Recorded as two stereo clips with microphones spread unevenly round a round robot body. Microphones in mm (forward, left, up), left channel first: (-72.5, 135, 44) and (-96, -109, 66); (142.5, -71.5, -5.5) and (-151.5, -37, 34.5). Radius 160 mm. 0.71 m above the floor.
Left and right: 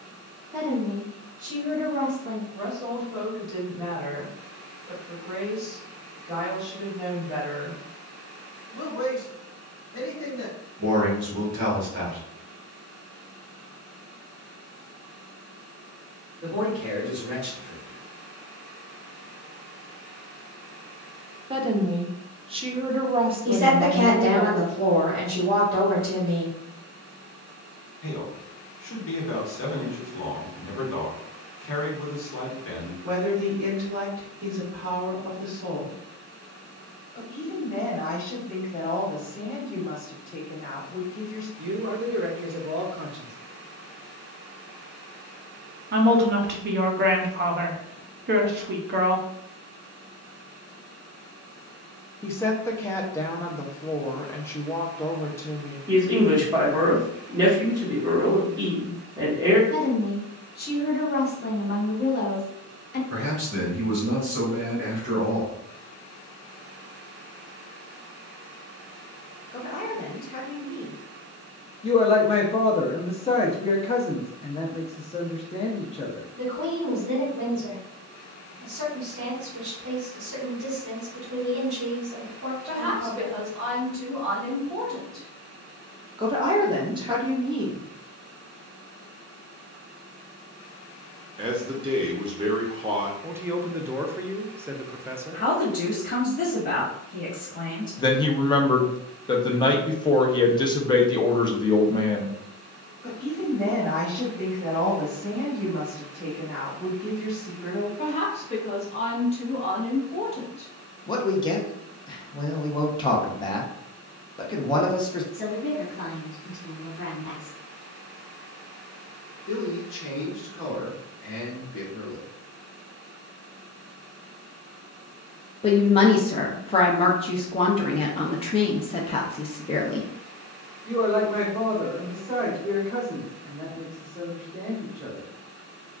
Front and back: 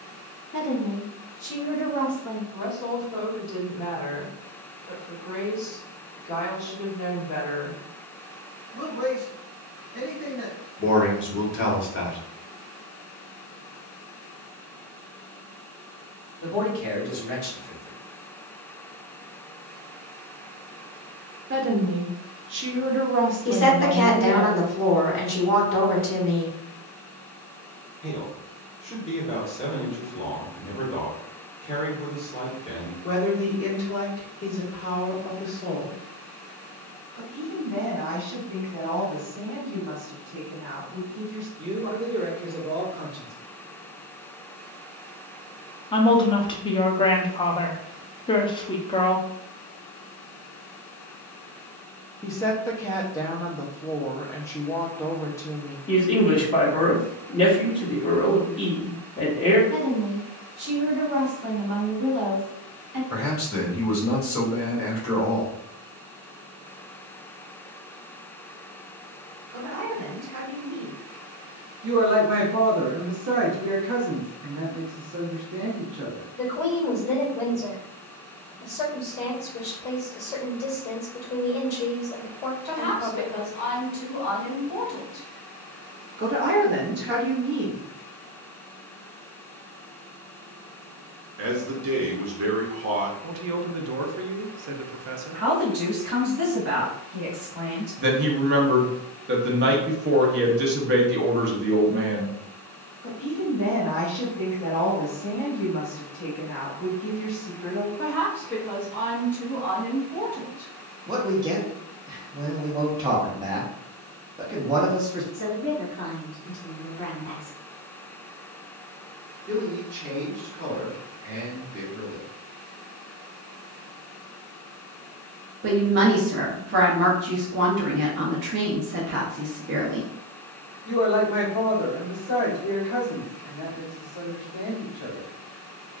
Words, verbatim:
Suddenly she heard a rustling. For us old folk it didn't matter, but for Grace, Giles should have known better. Well, Grace, anything that... Mornings will tell us that. The morning carriage is wretched for you. Suddenly she heard a rustling. He set the cat the down on the floor, and she walked over to me. Pale. Should be about seven inches long, never dark, carried with a slight bend. Whether the intellect is a power of the soul. But even then, I should think that all the sand you must have taken out would give your... You are the directors of all conscience. I'm old enough to be your grandfather. You're a sweet girl. He set the cat down on the floor, and she walked over to me. He is English by birth, nephew to the Earl of E, and heir... Suddenly, she heard a rustling among the willows, and... Perhaps then he was not so bad after all. From Ireland, how do you mean? You are like my father, and besides, we are cousins, and that makes us understand each other. The Queen was then at Windsor. A circumstance which placed a certain distance between the intrigues of court and public. Perhaps because I'm too unimportant. Go to Ireland? How do you mean? As the day was very hot... Won't he open the door for you? Said the professor. How the deuce comes this about? He exclaimed. Then he remembered that the night before he had disobeyed the orders of the old man. But even then, I should think that all the sand you must have taken out would give your secret away. Perhaps because I'm too unimportant. What we get? Well, we won't talk of that. But can one of us... For... So the river climbed between the brambles. Billy changed color and bit her lip. But you money, sir, for I marked you squandering it on the train, said Patsy severely. You are like my father, and besides, we are cousins, and that makes us understand each other.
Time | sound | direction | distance
0.5 | a woman speaking | 15° right | 1.3 m
2.5 | a woman speaking | straight ahead | 1.8 m
8.7 | a man speaking | 105° left | 1.4 m
10.8 | a man speaking | 50° right | 1.1 m
16.4 | a man speaking | 5° right | 1.6 m
21.5 | a woman speaking | 160° right | 0.7 m
23.4 | a woman speaking | 40° right | 1.8 m
28.0 | a man speaking | 60° left | 1.1 m
33.0 | a woman speaking | 40° right | 1.6 m
37.1 | a woman speaking | 140° left | 1.2 m
41.6 | a man speaking | 110° right | 0.6 m
45.9 | a woman speaking | 65° right | 0.6 m
52.2 | a woman speaking | 35° left | 0.5 m
55.9 | a man speaking | 30° right | 1.2 m
59.7 | a woman speaking | 115° left | 1.1 m
63.1 | a man speaking | 45° right | 1.7 m
69.5 | a woman speaking | 135° left | 1.3 m
71.8 | a man speaking | 140° left | 0.7 m
76.3 | a woman speaking | 40° right | 1.7 m
82.7 | a woman speaking | straight ahead | 1.6 m
86.2 | a woman speaking | 160° right | 1.1 m
91.4 | a man speaking | 165° right | 0.7 m
93.2 | a man speaking | straight behind | 0.6 m
95.3 | a woman speaking | 125° left | 1.4 m
98.0 | a man speaking | 135° left | 0.6 m
103.0 | a woman speaking | 5° right | 0.9 m
108.0 | a woman speaking | 60° left | 0.9 m
111.1 | a man speaking | 100° left | 0.7 m
115.3 | a woman speaking | 55° left | 1.5 m
119.5 | a man speaking | 85° left | 1.4 m
125.6 | a woman speaking | 135° left | 0.6 m
130.8 | a man speaking | 15° right | 1.8 m